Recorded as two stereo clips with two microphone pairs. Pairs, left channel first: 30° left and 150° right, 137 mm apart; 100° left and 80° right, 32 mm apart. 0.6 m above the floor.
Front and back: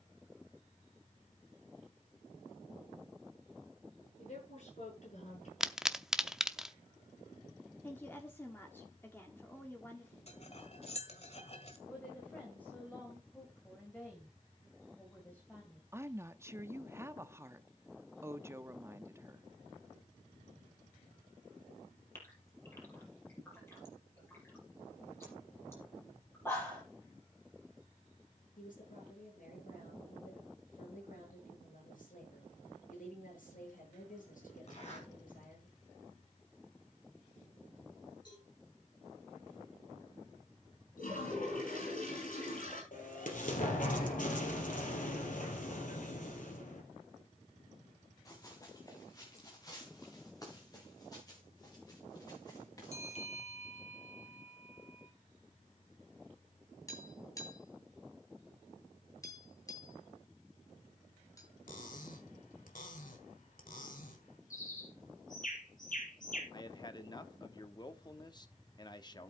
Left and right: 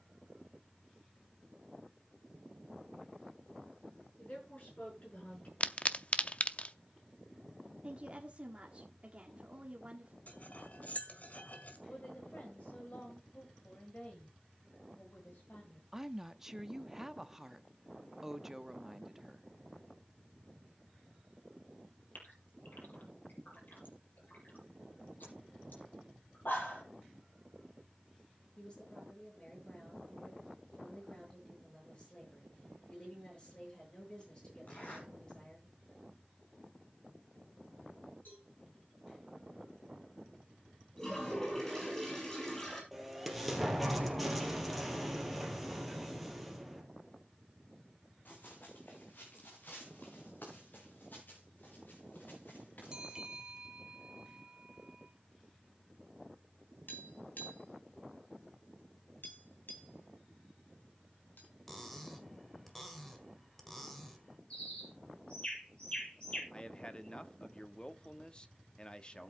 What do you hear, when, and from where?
4.2 s a woman speaking: 60° left, 7.5 m
5.6 s a pop: 130° left, 0.6 m
7.8 s a woman speaking: 45° right, 1.4 m
10.3 s cutlery clinking: 70° left, 1.7 m
11.9 s a woman speaking: 105° left, 3 m
15.9 s a woman speaking: 140° right, 0.6 m
22.1 s a gasp: 100° left, 5 m
28.6 s a woman speaking: 45° left, 9.5 m
34.7 s a zipper: 65° left, 7 m
38.2 s a cowbell: 80° left, 8 m
41.0 s a toilet flushing: 30° left, 7.5 m
42.9 s an explosion: 10° left, 3 m
48.2 s running footsteps: 90° left, 3 m
52.9 s a bell: 15° right, 1.6 m
56.9 s tapping: 95° left, 3 m
61.7 s cutlery clinking: 15° left, 1.8 m
64.5 s a bird: 45° left, 7 m
66.5 s a man speaking: 65° left, 0.8 m